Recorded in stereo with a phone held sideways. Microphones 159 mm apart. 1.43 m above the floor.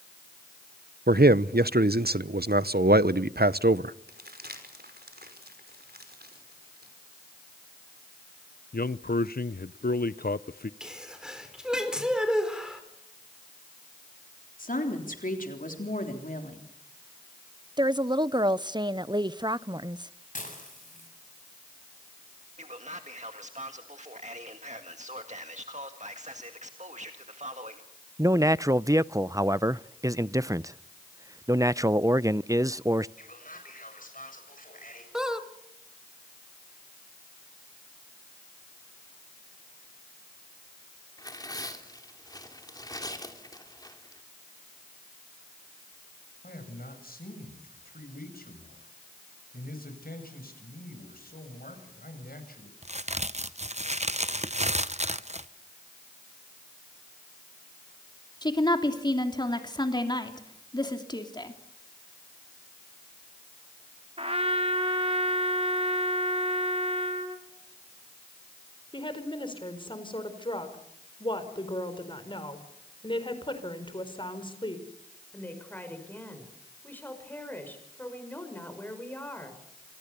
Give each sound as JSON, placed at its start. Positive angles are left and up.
{"t": 1.1, "sound": "a man speaking", "side_deg": -75, "distance_m": 0.7}
{"t": 4.1, "sound": "crumpling", "side_deg": -90, "distance_m": 5.5}
{"t": 8.7, "sound": "a man speaking", "side_deg": 70, "distance_m": 0.6}
{"t": 10.8, "sound": "a sneeze", "side_deg": -5, "distance_m": 4.5}
{"t": 14.6, "sound": "a woman speaking", "side_deg": 60, "distance_m": 3.5}
{"t": 17.8, "sound": "a woman speaking", "side_deg": -25, "distance_m": 0.7}
{"t": 20.4, "sound": "dishes clattering", "side_deg": 55, "distance_m": 7.5}
{"t": 22.6, "sound": "a man speaking", "side_deg": -50, "distance_m": 1.7}
{"t": 28.2, "sound": "a man speaking", "side_deg": -20, "distance_m": 0.5}
{"t": 33.2, "sound": "a man speaking", "side_deg": 60, "distance_m": 7.5}
{"t": 35.1, "sound": "a squeak", "side_deg": -5, "distance_m": 1.9}
{"t": 41.2, "sound": "tearing paper", "side_deg": 25, "distance_m": 3.0}
{"t": 46.4, "sound": "a man speaking", "side_deg": 70, "distance_m": 7.0}
{"t": 52.8, "sound": "a crack", "side_deg": -45, "distance_m": 0.9}
{"t": 58.4, "sound": "a woman speaking", "side_deg": 25, "distance_m": 3.0}
{"t": 64.2, "sound": "a trumpet", "side_deg": -40, "distance_m": 2.5}
{"t": 68.9, "sound": "a woman speaking", "side_deg": 30, "distance_m": 4.5}
{"t": 75.3, "sound": "a woman speaking", "side_deg": 10, "distance_m": 6.0}